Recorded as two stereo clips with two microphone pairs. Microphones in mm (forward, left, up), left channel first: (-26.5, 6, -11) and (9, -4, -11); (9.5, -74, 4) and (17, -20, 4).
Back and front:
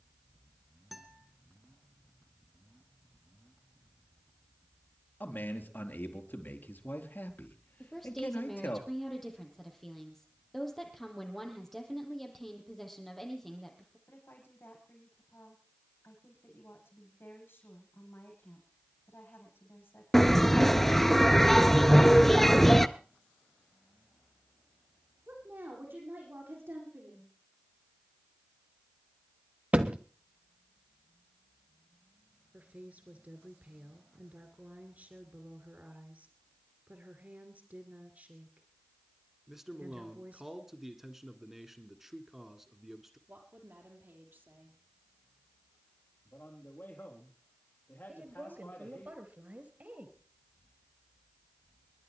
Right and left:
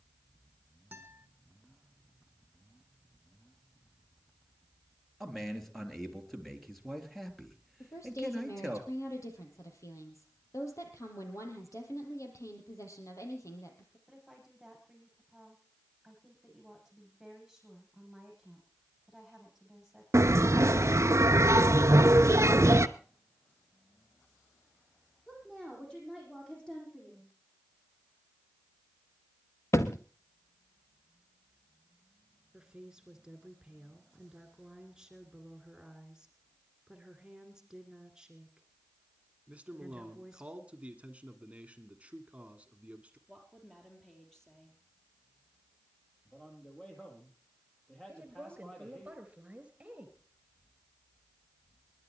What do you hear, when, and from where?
0.9 s a guitar: 65° left, 1.4 m
5.2 s a man speaking: 175° left, 2 m
7.8 s a woman speaking: 110° right, 3.5 m
14.1 s a woman speaking: 170° left, 8 m
20.1 s a bell: 80° left, 0.6 m
25.3 s a woman speaking: 20° right, 8 m
29.7 s a thud: 70° right, 0.9 m
32.5 s a woman speaking: 10° left, 2 m
39.5 s a man speaking: 50° left, 1.4 m
43.3 s a woman speaking: 20° right, 4 m
46.2 s a man speaking: 170° right, 4.5 m
48.1 s a woman speaking: 20° left, 2 m